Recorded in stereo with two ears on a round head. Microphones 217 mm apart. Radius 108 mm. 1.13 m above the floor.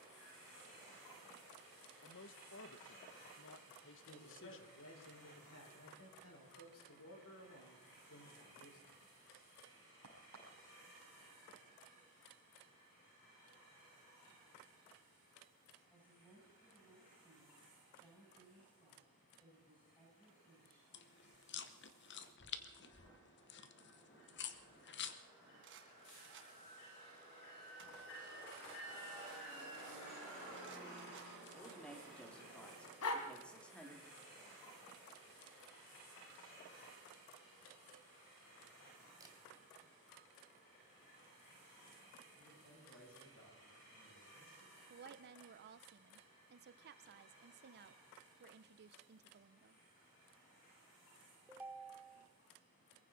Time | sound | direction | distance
2.0 | a man speaking | 55° left (ahead or behind) | 1.1 m
4.0 | a man speaking | 65° left (ahead or behind) | 5 m
10.0 | a crack | 75° right (ahead or behind) | 5.5 m
15.9 | a woman speaking | 10° left (ahead or behind) | 8 m
20.9 | chewing | 50° left (ahead or behind) | 1.0 m
25.6 | a rattle | 55° right (ahead or behind) | 3 m
31.5 | a man speaking | 5° left (ahead or behind) | 2.5 m
33.0 | a dog barking | 65° left (ahead or behind) | 2.5 m
39.2 | a camera shutter | 15° right (ahead or behind) | 1.8 m
42.4 | a man speaking | 45° left (ahead or behind) | 8.5 m
44.9 | a woman speaking | 45° right (ahead or behind) | 0.8 m
51.5 | a ringtone | 5° right (ahead or behind) | 1.4 m